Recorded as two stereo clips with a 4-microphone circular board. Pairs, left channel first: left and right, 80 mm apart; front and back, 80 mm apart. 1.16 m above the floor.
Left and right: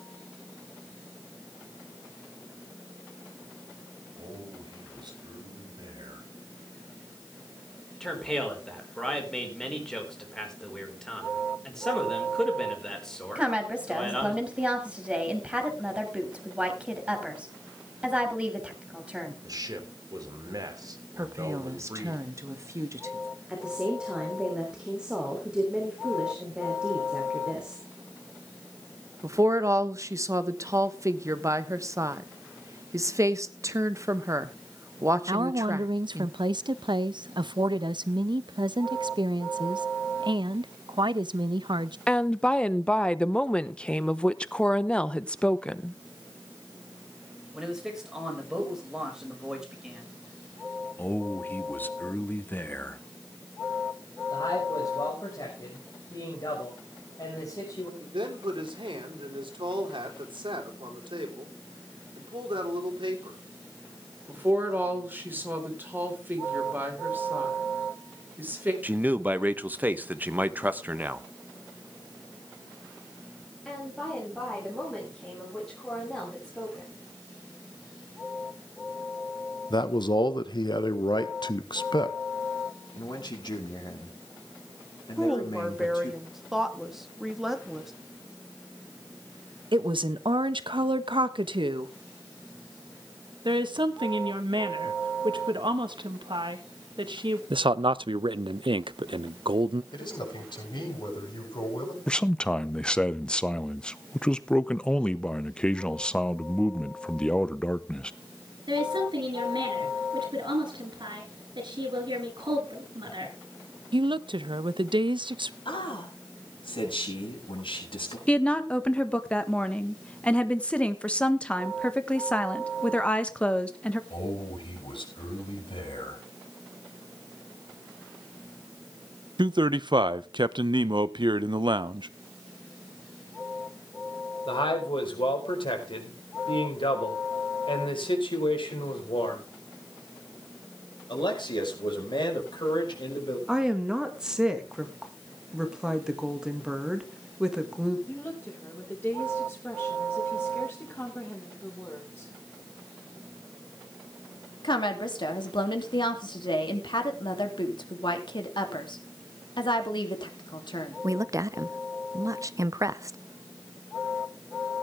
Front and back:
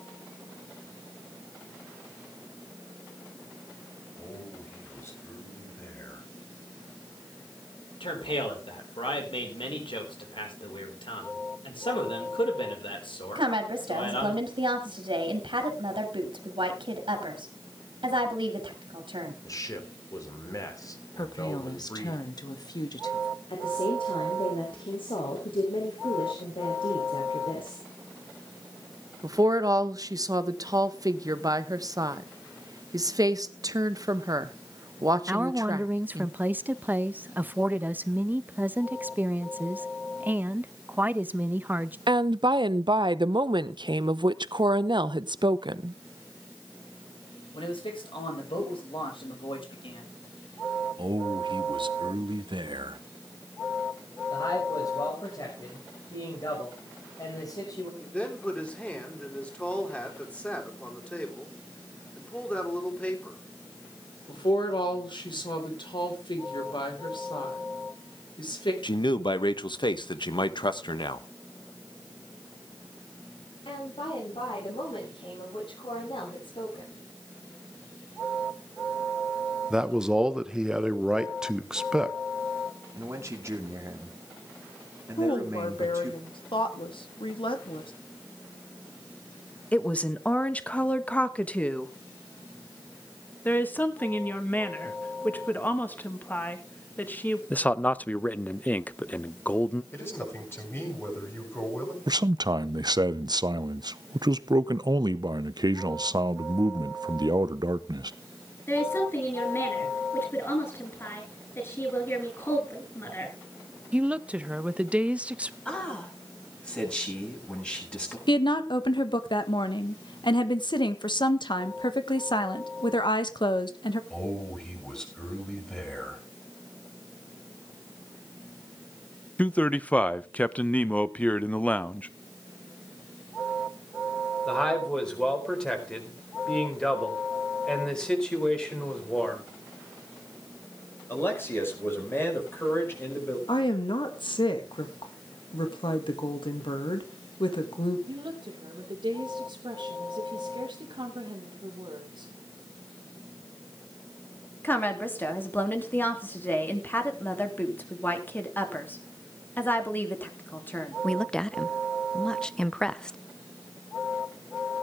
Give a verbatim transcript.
Turned pale at that, for I had made many jokes to pass the weary time, and some of them could have been of that sort. Comrade Bristow has blown into the office today in padded leather boots with white kid uppers, as I believe the technical term. The ship was a mess. Her paleness turned to a fugitive. At the same time, they left King Saul, who did many foolish and bad deeds after this. Before it all, she saw the tall figure by her side, his face turned from her. Our wanderings from place to place afforded us many pleasant experiences and quite as many hardships. And by and by the moment came of which Coronel had spoken. When it was fixed on, the boat was launched and the voyage began. Oh, he was early there. The hive was well protected, being doubled, and the situation... Then put his hand in his tall hat that sat upon the table and pulled out a little paper. Before it all, she saw the tall figure by her side. His face. She knew by Rachel's face that she might trust her now. And by and by, the moment came of which Coronel had spoken. That was all that he had a right to expect. And when she drew near him, and cruel barbarians, thoughtless, relentless. It was an orange-colored cockatoo. There is something in your manner which would almost imply that she... This ought not to be written in ink, but in golden... It is nothing to me whether you go with it. For some time they sat in silence, which was broken only by an occasional sound of movement from the outer darkness. There is something in your manner which would almost imply that she will hear me coldly, Mother. He looked at her with a dazed expression. Ah, said she when she discovered... He had not opened her book that morning, and had been sitting for some time perfectly silent, with her eyes closed and her... Oh, he was early there. two thirty-five, Captain Nemo appeared in the lounge. The hive was well protected, being doubled, and the situation was warm. Alexius was a man of courage and ability. I am not sick, re replied the golden bird, with a gloom. He looked at her with a dazed expression, as if he scarcely comprehended her words. Comrade Bristow has blown into the office today in padded leather boots with white kid uppers, as I believe the technical term. We looked at him, much impressed.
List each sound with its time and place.
4.2 s a man speaking: 55° right, 7.5 m
8.0 s a man speaking: 5° left, 5 m
13.3 s a woman speaking: 170° right, 3 m
19.4 s a man speaking: 45° right, 3 m
21.2 s a woman speaking: 35° right, 1.9 m
23.5 s a woman speaking: 10° right, 3.5 m
29.2 s a woman speaking: 140° right, 1.1 m
35.3 s a woman speaking: 115° right, 0.7 m
42.1 s a woman speaking: 165° left, 0.7 m
47.5 s a man speaking: 5° right, 6 m
51.0 s a man speaking: 155° left, 1.5 m
54.3 s a man speaking: 45° left, 5.5 m
58.0 s a man speaking: 75° right, 3.5 m
64.3 s a woman speaking: 20° right, 4.5 m
68.8 s a man speaking: 20° right, 1.1 m
73.7 s a woman speaking: straight ahead, 7.5 m
79.7 s a man speaking: 100° left, 1.3 m
82.9 s a man speaking: 120° left, 2.5 m
85.2 s a woman speaking: 5° right, 2.5 m
89.7 s a woman speaking: 75° right, 1.1 m
93.5 s a woman speaking: 70° right, 1.5 m
97.5 s a man speaking: 70° right, 0.5 m
99.9 s a man speaking: 60° left, 7.5 m
102.1 s a man speaking: 165° left, 0.7 m
108.7 s a woman speaking: 60° right, 7.5 m
113.9 s a woman speaking: 105° right, 0.7 m
115.7 s a man speaking: 75° left, 6.5 m
118.3 s a woman speaking: 15° left, 1.5 m
124.1 s a man speaking: 80° left, 7 m
129.4 s a man speaking: 70° right, 0.7 m
134.5 s a man speaking: 80° left, 4.5 m
141.1 s a man speaking: 60° left, 5 m
143.5 s a woman speaking: 10° right, 1.9 m
148.1 s a woman speaking: 160° left, 3 m
154.6 s a woman speaking: 65° left, 3 m
161.0 s a woman speaking: 75° right, 0.7 m